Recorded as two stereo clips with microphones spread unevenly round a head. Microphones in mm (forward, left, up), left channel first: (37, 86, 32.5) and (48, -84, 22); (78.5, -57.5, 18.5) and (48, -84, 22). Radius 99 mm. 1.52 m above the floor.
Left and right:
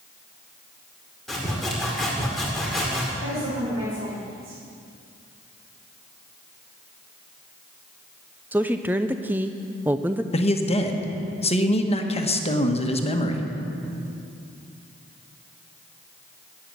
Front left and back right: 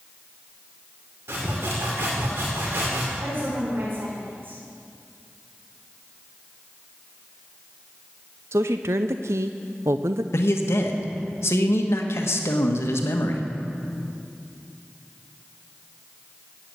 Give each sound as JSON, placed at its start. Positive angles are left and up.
{"t": 1.3, "sound": "sawing", "azimuth_deg": 180, "distance_m": 2.0}
{"t": 3.2, "sound": "a woman speaking", "azimuth_deg": -120, "distance_m": 6.5}
{"t": 8.5, "sound": "a woman speaking", "azimuth_deg": -170, "distance_m": 0.5}
{"t": 10.3, "sound": "a man speaking", "azimuth_deg": 40, "distance_m": 1.4}